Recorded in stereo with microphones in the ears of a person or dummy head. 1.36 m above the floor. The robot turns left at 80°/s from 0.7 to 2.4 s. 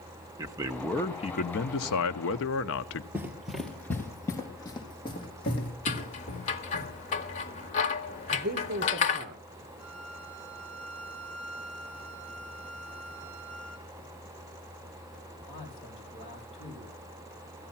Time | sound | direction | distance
0.4 | a man speaking | 165° right | 1.2 m
3.1 | running footsteps | 15° right (ahead or behind) | 1.7 m
5.8 | scissors | 40° left (ahead or behind) | 1.4 m
8.3 | a man speaking | 40° right (ahead or behind) | 1.4 m
9.8 | a violin | centre (ahead or behind) | 3.5 m
15.5 | a man speaking | 25° left (ahead or behind) | 6.5 m